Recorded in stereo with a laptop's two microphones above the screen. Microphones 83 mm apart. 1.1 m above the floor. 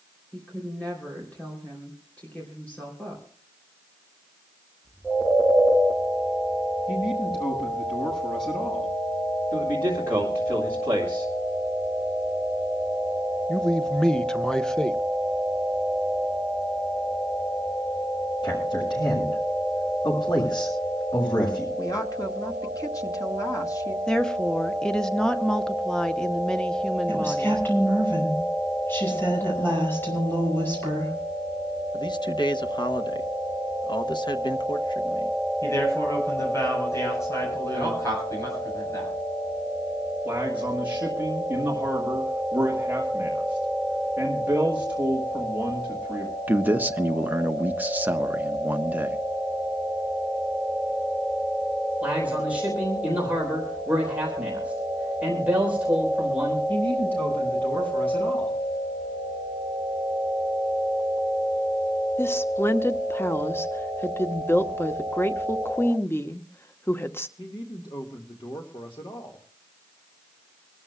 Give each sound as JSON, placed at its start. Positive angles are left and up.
{"t": 0.3, "sound": "a woman speaking", "side_deg": 20, "distance_m": 3.0}
{"t": 6.9, "sound": "a man speaking", "side_deg": 80, "distance_m": 7.5}
{"t": 9.5, "sound": "a man speaking", "side_deg": -30, "distance_m": 2.0}
{"t": 13.5, "sound": "a man speaking", "side_deg": 10, "distance_m": 0.5}
{"t": 18.4, "sound": "a man speaking", "side_deg": 70, "distance_m": 6.0}
{"t": 21.8, "sound": "a woman speaking", "side_deg": 45, "distance_m": 1.3}
{"t": 24.1, "sound": "a woman speaking", "side_deg": 5, "distance_m": 0.6}
{"t": 27.1, "sound": "a woman speaking", "side_deg": 25, "distance_m": 5.5}
{"t": 31.9, "sound": "a man speaking", "side_deg": 65, "distance_m": 0.8}
{"t": 35.6, "sound": "a man speaking", "side_deg": 35, "distance_m": 9.5}
{"t": 37.7, "sound": "a man speaking", "side_deg": 40, "distance_m": 8.5}
{"t": 40.2, "sound": "a man speaking", "side_deg": -20, "distance_m": 1.4}
{"t": 46.5, "sound": "a man speaking", "side_deg": -20, "distance_m": 0.6}
{"t": 52.0, "sound": "a man speaking", "side_deg": -15, "distance_m": 3.5}
{"t": 56.7, "sound": "a man speaking", "side_deg": 20, "distance_m": 10.0}
{"t": 62.2, "sound": "a woman speaking", "side_deg": 30, "distance_m": 0.9}
{"t": 67.4, "sound": "a man speaking", "side_deg": 75, "distance_m": 1.5}